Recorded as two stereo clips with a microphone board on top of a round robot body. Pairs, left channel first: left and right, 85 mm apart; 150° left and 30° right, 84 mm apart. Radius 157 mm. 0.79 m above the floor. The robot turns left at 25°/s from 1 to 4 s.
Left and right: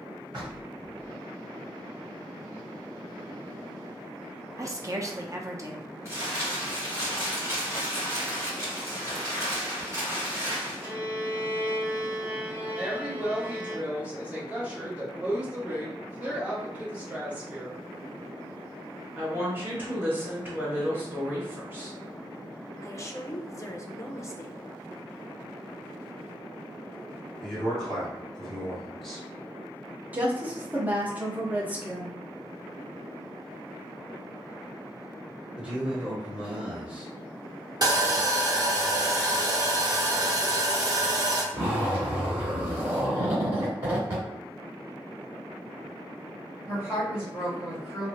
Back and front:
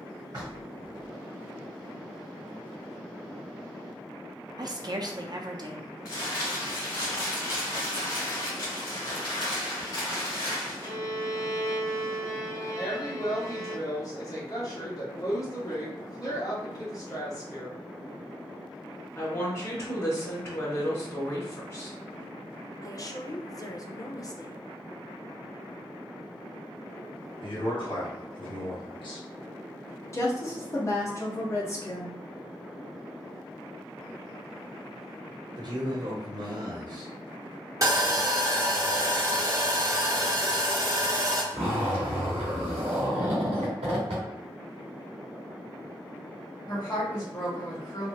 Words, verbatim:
I scarcely ever do. Every well he drills is a gusher that blows the rig clear up into the stratosphere. I want you to listen to a little story first. I assure you there is no mistake. Theodore Cloud of New Orleans. Justice is the master of a redskin. But you have opened my eyes. Her heart was broken with cruel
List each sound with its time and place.
0.3 s knocking: 65° right, 1.7 m; by 1.2 s 70° right, 1.7 m
4.6 s a woman speaking: 45° right, 0.8 m
6.0 s crumpling: 150° right, 2.0 m
10.8 s a violin: 160° right, 0.8 m
12.8 s a woman speaking: 160° right, 1.6 m
19.1 s a woman speaking: 150° right, 1.7 m
22.8 s a woman speaking: 130° left, 0.6 m
27.4 s a man speaking: 175° left, 1.9 m
30.1 s a woman speaking: 160° right, 1.2 m
35.6 s a man speaking: 15° right, 1.0 m
37.8 s sawing: 70° right, 1.4 m
41.5 s a zipper: 25° right, 0.8 m
46.7 s a woman speaking: 165° right, 1.1 m